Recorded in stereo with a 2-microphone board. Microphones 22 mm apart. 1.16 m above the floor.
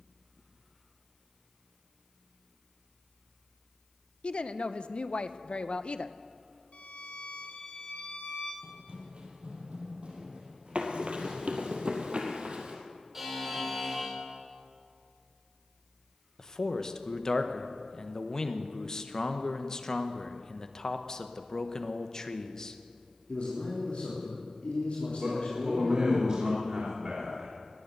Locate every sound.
4.2 s a woman speaking: 55° left (ahead or behind), 0.6 m
6.7 s a violin: 60° left (ahead or behind), 2.5 m
8.6 s running footsteps: 50° right (ahead or behind), 1.9 m; by 11.8 s 60° right (ahead or behind), 5.5 m
10.8 s running footsteps: 50° right (ahead or behind), 1.8 m; by 12.8 s 60° right (ahead or behind), 2.5 m
13.1 s a buzzer: 10° right (ahead or behind), 4 m
16.4 s a man speaking: 30° left (ahead or behind), 1.0 m
23.3 s a man speaking: 60° left (ahead or behind), 3.5 m
25.2 s a man speaking: 45° right (ahead or behind), 3 m